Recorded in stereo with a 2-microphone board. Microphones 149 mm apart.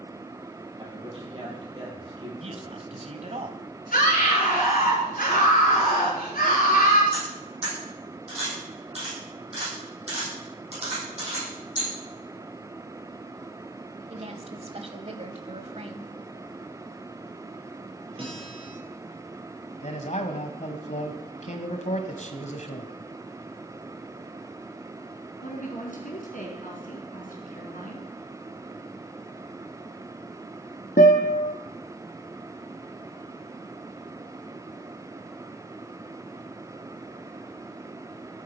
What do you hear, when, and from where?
0.8 s a man speaking: 35° right (ahead or behind), 8 m
2.4 s a man speaking: 50° right (ahead or behind), 1.5 m
3.9 s a scream: 70° left (ahead or behind), 4 m
7.1 s cutlery clinking: 45° right (ahead or behind), 8 m
14.1 s a woman speaking: 45° right (ahead or behind), 1.5 m
18.2 s a guitar: 35° right (ahead or behind), 6 m
19.8 s a man speaking: 55° left (ahead or behind), 1.5 m
25.4 s a woman speaking: 65° left (ahead or behind), 4 m
31.0 s a guitar: 75° left (ahead or behind), 1.7 m